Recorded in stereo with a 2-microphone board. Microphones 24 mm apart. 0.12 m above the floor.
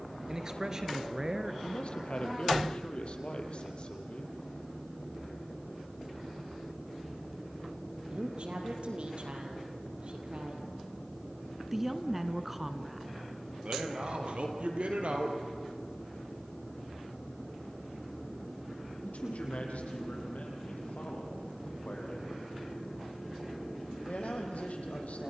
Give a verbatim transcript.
An expression rare. He must have had a very curious life, said Sylvie. Don't jabber to me, child, she cried. The young men were comrades. There now, help you get it out. Which would your majesty recommend me to follow? Inquired Edward. They are now in position to understand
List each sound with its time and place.
0.3 s a man speaking: 20° right (ahead or behind), 2 m
1.6 s a man speaking: 45° left (ahead or behind), 3 m
8.1 s a woman speaking: 55° right (ahead or behind), 3 m
11.7 s a woman speaking: 15° right (ahead or behind), 1.2 m
13.6 s a man speaking: 60° right (ahead or behind), 4 m
19.0 s a man speaking: 75° left (ahead or behind), 5.5 m
24.1 s a man speaking: 70° left (ahead or behind), 4.5 m